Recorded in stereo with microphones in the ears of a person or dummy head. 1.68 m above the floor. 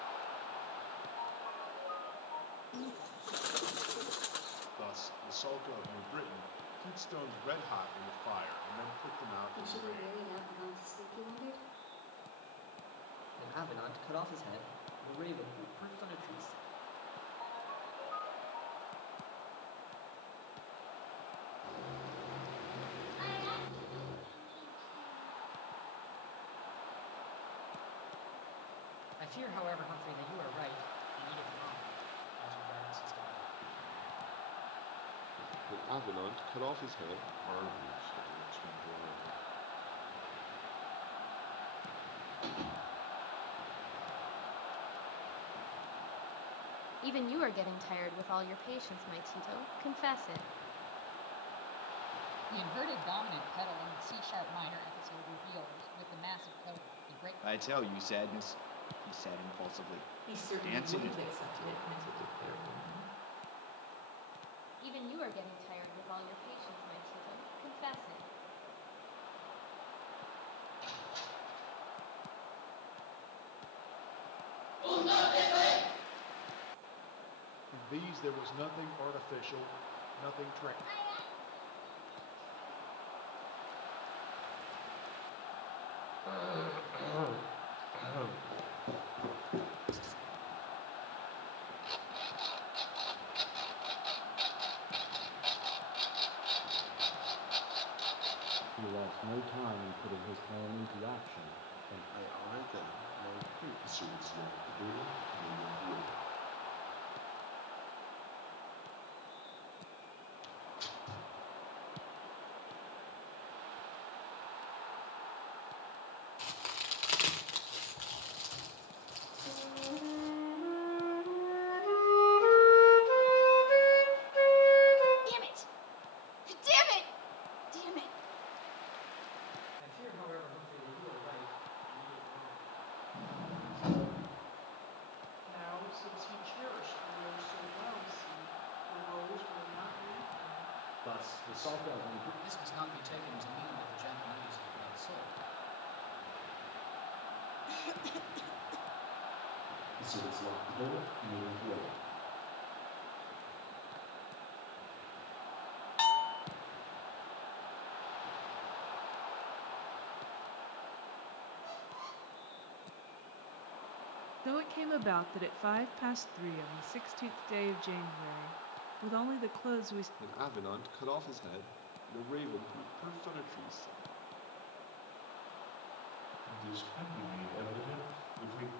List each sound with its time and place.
1.2 s a ringtone: 40° left (ahead or behind), 9 m
2.7 s a bird: 60° left (ahead or behind), 0.7 m
4.8 s a man speaking: 70° left (ahead or behind), 1.8 m
9.5 s a woman speaking: 50° left (ahead or behind), 5 m
13.4 s a man speaking: 80° left, 2.5 m
17.4 s a ringtone: 5° right (ahead or behind), 4.5 m
21.6 s boiling: 30° left (ahead or behind), 9 m
23.2 s a child speaking: 30° left (ahead or behind), 9 m
29.2 s a man speaking: 80° left, 2 m
35.7 s a man speaking: 35° right (ahead or behind), 0.8 m
37.5 s a man speaking: 55° left (ahead or behind), 1.5 m
42.4 s a thud: 35° right (ahead or behind), 1.5 m
47.0 s a woman speaking: 60° left (ahead or behind), 0.8 m
52.5 s a woman speaking: 20° right (ahead or behind), 1.0 m
57.4 s a man speaking: 50° left (ahead or behind), 1.1 m
60.3 s a woman speaking: 40° right (ahead or behind), 3.5 m
64.8 s a woman speaking: 30° left (ahead or behind), 2 m
70.8 s crushing: 30° right (ahead or behind), 4.5 m
74.8 s a shout: 70° left (ahead or behind), 1.7 m
77.7 s a man speaking: 30° left (ahead or behind), 1.7 m
80.8 s a child speaking: 35° left (ahead or behind), 3.5 m
86.3 s a cough: 5° left (ahead or behind), 1.7 m
88.5 s footsteps: 40° right (ahead or behind), 4 m; by 89.7 s 50° right (ahead or behind), 4.5 m
89.9 s writing: 80° right, 0.9 m
91.8 s an alarm clock: centre (ahead or behind), 1.0 m
98.8 s a man speaking: 30° right (ahead or behind), 0.9 m
102.1 s a man speaking: 45° right (ahead or behind), 1.1 m
103.8 s a man speaking: 40° right (ahead or behind), 2 m
110.4 s tearing paper: 70° left (ahead or behind), 2.5 m
116.4 s a crack: 45° left (ahead or behind), 1.6 m
119.5 s a flute: 20° left (ahead or behind), 3 m
125.3 s a shout: 70° left (ahead or behind), 1.0 m
129.8 s a man speaking: 50° left (ahead or behind), 7 m
133.1 s a sliding door: 40° left (ahead or behind), 9.5 m
135.5 s a woman speaking: 5° right (ahead or behind), 6 m
141.1 s a man speaking: 15° left (ahead or behind), 2.5 m
142.4 s a man speaking: 85° left, 3.5 m
147.7 s a cough: 60° left (ahead or behind), 2 m
150.0 s a man speaking: 20° right (ahead or behind), 4.5 m
156.0 s a bell: 10° left (ahead or behind), 0.7 m
161.6 s a squeak: 15° right (ahead or behind), 1.7 m
164.4 s a woman speaking: 60° right (ahead or behind), 0.5 m
170.2 s a man speaking: 65° left (ahead or behind), 1.8 m
176.4 s a man speaking: 20° left (ahead or behind), 10 m